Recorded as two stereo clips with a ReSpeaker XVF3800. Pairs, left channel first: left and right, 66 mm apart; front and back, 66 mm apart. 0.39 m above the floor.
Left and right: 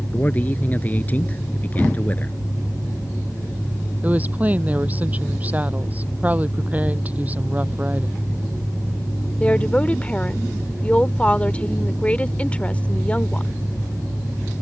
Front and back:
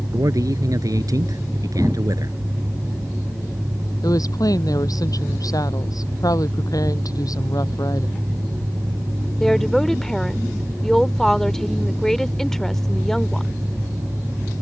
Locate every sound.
0.1 s a man speaking: 155° left
4.0 s a woman speaking: 25° right
9.4 s a woman speaking: 75° left